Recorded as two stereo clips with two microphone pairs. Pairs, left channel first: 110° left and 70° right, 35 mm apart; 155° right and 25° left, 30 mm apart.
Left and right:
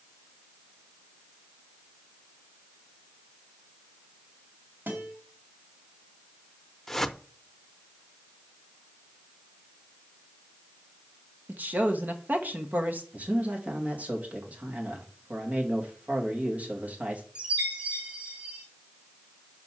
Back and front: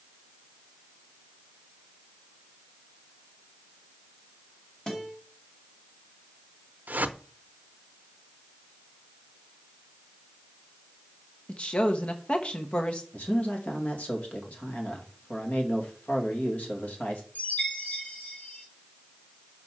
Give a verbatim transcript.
It shows an affection for his. As soon as I found that soap stick was high enough, for I made no farther use of the scythe,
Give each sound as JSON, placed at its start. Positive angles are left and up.
{"t": 4.9, "sound": "a guitar", "azimuth_deg": -90, "distance_m": 2.0}
{"t": 6.9, "sound": "a whoosh", "azimuth_deg": 30, "distance_m": 0.6}
{"t": 11.5, "sound": "a woman speaking", "azimuth_deg": -105, "distance_m": 1.1}
{"t": 13.1, "sound": "a man speaking", "azimuth_deg": -115, "distance_m": 2.0}
{"t": 17.4, "sound": "a chime", "azimuth_deg": -125, "distance_m": 4.5}